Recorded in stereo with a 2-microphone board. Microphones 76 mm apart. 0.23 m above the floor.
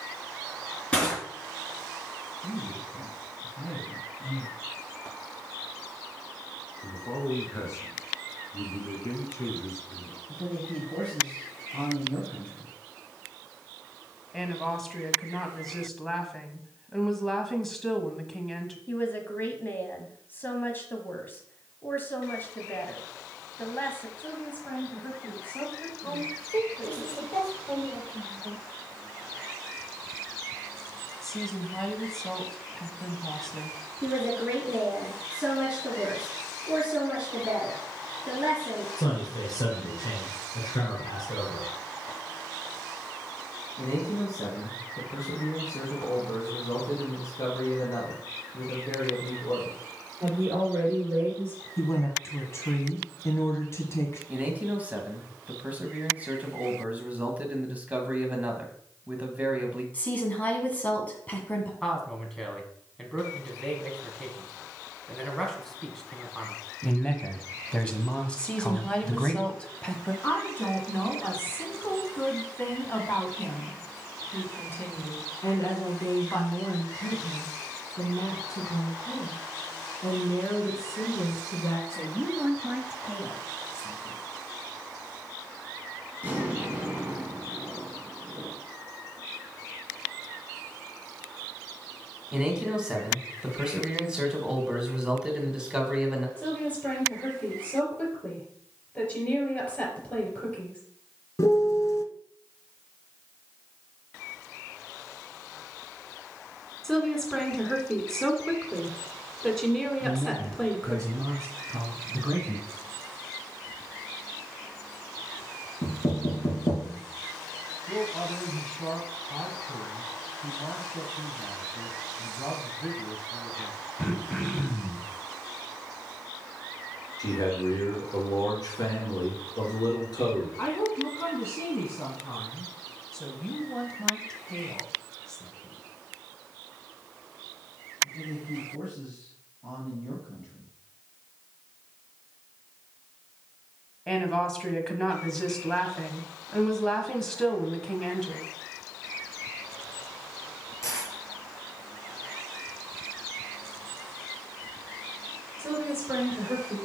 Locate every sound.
0.9 s crushing: 15° left (ahead or behind), 4 m
2.4 s a man speaking: 5° left (ahead or behind), 5 m
6.8 s a man speaking: 35° left (ahead or behind), 2 m
10.3 s a man speaking: 15° left (ahead or behind), 4 m
14.3 s a woman speaking: 5° left (ahead or behind), 1.3 m
18.9 s a woman speaking: 30° left (ahead or behind), 1.3 m
24.2 s a woman speaking: 25° left (ahead or behind), 1.6 m
26.0 s a woman speaking: 10° left (ahead or behind), 4.5 m
31.2 s a woman speaking: 5° left (ahead or behind), 1.2 m
34.0 s a woman speaking: 20° right (ahead or behind), 4 m
39.0 s a man speaking: 60° left (ahead or behind), 2.5 m
43.8 s a man speaking: 45° left (ahead or behind), 1.9 m
50.2 s a woman speaking: 30° right (ahead or behind), 4 m
51.8 s a woman speaking: 40° left (ahead or behind), 1.5 m
54.3 s a man speaking: 20° right (ahead or behind), 1.5 m
59.9 s a woman speaking: 20° left (ahead or behind), 2 m
61.8 s a man speaking: 5° left (ahead or behind), 2.0 m
66.8 s a man speaking: 15° left (ahead or behind), 1.1 m
68.3 s a woman speaking: 15° left (ahead or behind), 1.0 m
70.2 s a woman speaking: 30° left (ahead or behind), 2 m
75.4 s a woman speaking: 50° left (ahead or behind), 2.5 m
81.9 s a woman speaking: 15° right (ahead or behind), 1.2 m
86.2 s an explosion: 25° right (ahead or behind), 1.8 m
92.3 s a man speaking: 10° right (ahead or behind), 1.8 m
96.4 s a woman speaking: 15° left (ahead or behind), 4 m
101.4 s a piano: 45° left (ahead or behind), 0.8 m
106.8 s a woman speaking: 5° left (ahead or behind), 1.9 m
110.0 s a man speaking: 50° right (ahead or behind), 3 m
115.8 s knocking: 60° left (ahead or behind), 2.5 m
117.9 s a man speaking: 5° left (ahead or behind), 1.5 m
124.0 s throat clearing: 10° left (ahead or behind), 0.9 m
127.2 s a man speaking: 65° left (ahead or behind), 3 m
130.6 s a woman speaking: 25° left (ahead or behind), 1.7 m
133.1 s a woman speaking: 10° left (ahead or behind), 1.1 m
138.0 s a man speaking: 10° right (ahead or behind), 4 m
144.1 s a woman speaking: 5° left (ahead or behind), 1.3 m
150.8 s a dropped coin: 45° left (ahead or behind), 2.5 m
155.6 s a woman speaking: 30° right (ahead or behind), 4 m